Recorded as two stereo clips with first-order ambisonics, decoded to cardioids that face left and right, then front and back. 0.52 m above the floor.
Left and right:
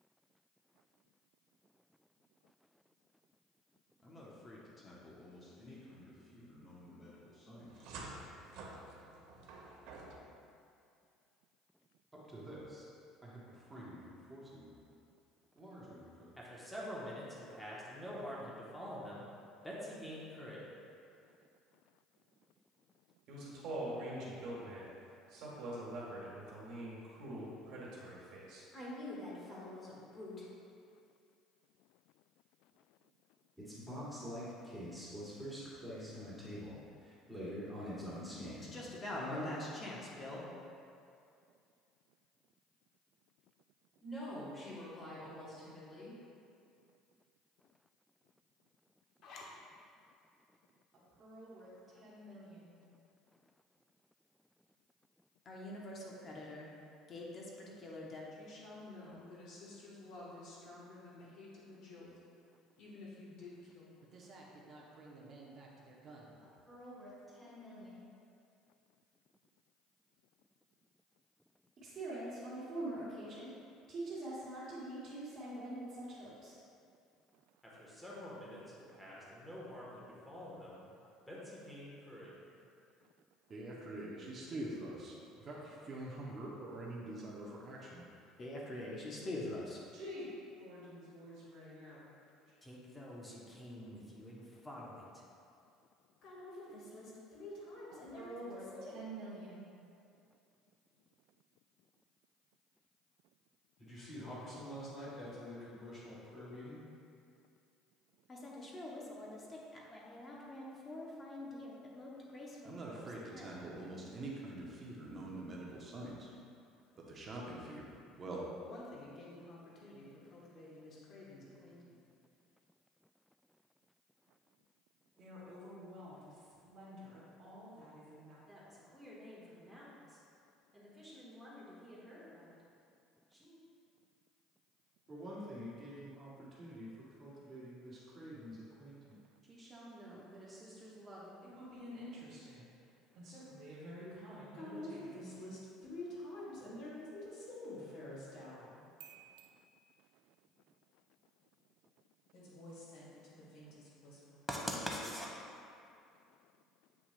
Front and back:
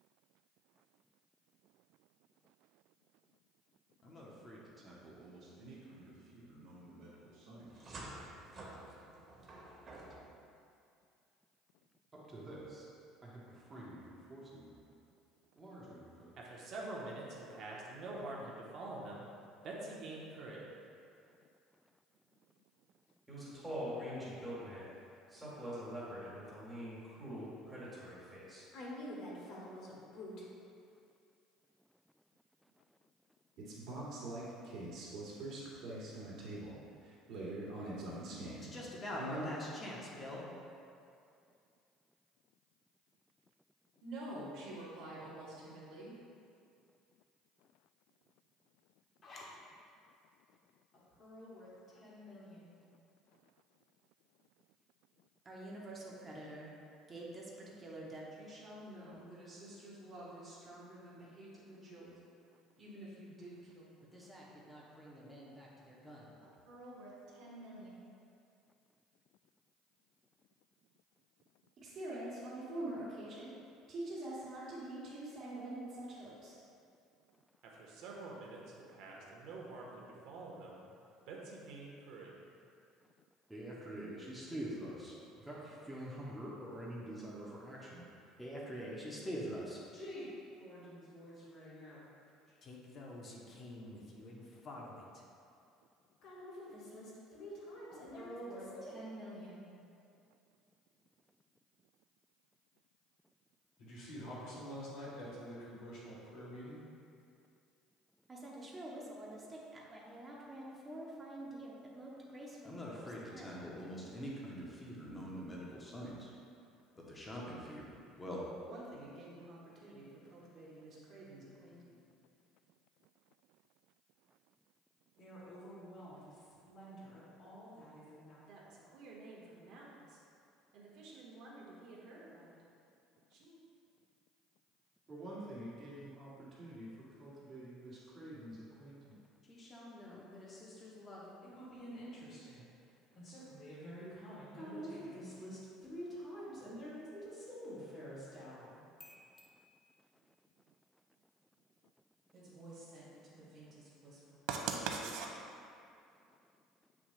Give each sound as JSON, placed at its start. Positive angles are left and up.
{"t": 4.0, "sound": "a man speaking", "azimuth_deg": 20, "distance_m": 0.8}
{"t": 7.7, "sound": "a cupboard door", "azimuth_deg": -115, "distance_m": 0.8}
{"t": 12.1, "sound": "a man speaking", "azimuth_deg": -145, "distance_m": 0.9}
{"t": 16.4, "sound": "a man speaking", "azimuth_deg": 180, "distance_m": 0.9}
{"t": 23.3, "sound": "a man speaking", "azimuth_deg": -100, "distance_m": 1.7}
{"t": 28.7, "sound": "a woman speaking", "azimuth_deg": 20, "distance_m": 1.4}
{"t": 33.6, "sound": "a man speaking", "azimuth_deg": 180, "distance_m": 1.8}
{"t": 38.5, "sound": "a man speaking", "azimuth_deg": 45, "distance_m": 0.8}
{"t": 44.0, "sound": "a woman speaking", "azimuth_deg": 160, "distance_m": 2.0}
{"t": 49.2, "sound": "a zipper", "azimuth_deg": 55, "distance_m": 0.7}
{"t": 50.9, "sound": "a woman speaking", "azimuth_deg": -40, "distance_m": 1.1}
{"t": 55.5, "sound": "a woman speaking", "azimuth_deg": 130, "distance_m": 0.8}
{"t": 58.3, "sound": "a woman speaking", "azimuth_deg": 110, "distance_m": 1.9}
{"t": 64.0, "sound": "a man speaking", "azimuth_deg": -85, "distance_m": 0.7}
{"t": 66.4, "sound": "a woman speaking", "azimuth_deg": -170, "distance_m": 2.0}
{"t": 71.8, "sound": "a woman speaking", "azimuth_deg": -140, "distance_m": 1.5}
{"t": 77.6, "sound": "a man speaking", "azimuth_deg": 180, "distance_m": 1.1}
{"t": 83.5, "sound": "a man speaking", "azimuth_deg": -95, "distance_m": 0.6}
{"t": 88.4, "sound": "a man speaking", "azimuth_deg": 75, "distance_m": 0.8}
{"t": 89.9, "sound": "a woman speaking", "azimuth_deg": -60, "distance_m": 1.6}
{"t": 92.6, "sound": "a man speaking", "azimuth_deg": 10, "distance_m": 0.7}
{"t": 96.2, "sound": "a woman speaking", "azimuth_deg": 40, "distance_m": 1.8}
{"t": 97.9, "sound": "a woman speaking", "azimuth_deg": -90, "distance_m": 1.0}
{"t": 103.8, "sound": "a man speaking", "azimuth_deg": 25, "distance_m": 2.0}
{"t": 108.3, "sound": "a woman speaking", "azimuth_deg": 130, "distance_m": 0.7}
{"t": 112.7, "sound": "a man speaking", "azimuth_deg": -65, "distance_m": 0.8}
{"t": 118.6, "sound": "a man speaking", "azimuth_deg": 140, "distance_m": 1.0}
{"t": 125.2, "sound": "a woman speaking", "azimuth_deg": -50, "distance_m": 1.7}
{"t": 128.5, "sound": "a woman speaking", "azimuth_deg": 180, "distance_m": 1.2}
{"t": 135.1, "sound": "a man speaking", "azimuth_deg": -135, "distance_m": 1.4}
{"t": 139.4, "sound": "a woman speaking", "azimuth_deg": -40, "distance_m": 0.7}
{"t": 141.4, "sound": "a woman speaking", "azimuth_deg": -50, "distance_m": 1.6}
{"t": 144.5, "sound": "a woman speaking", "azimuth_deg": 65, "distance_m": 1.6}
{"t": 149.0, "sound": "a chime", "azimuth_deg": -80, "distance_m": 0.5}
{"t": 152.3, "sound": "a woman speaking", "azimuth_deg": 115, "distance_m": 2.5}
{"t": 154.5, "sound": "writing", "azimuth_deg": 180, "distance_m": 0.5}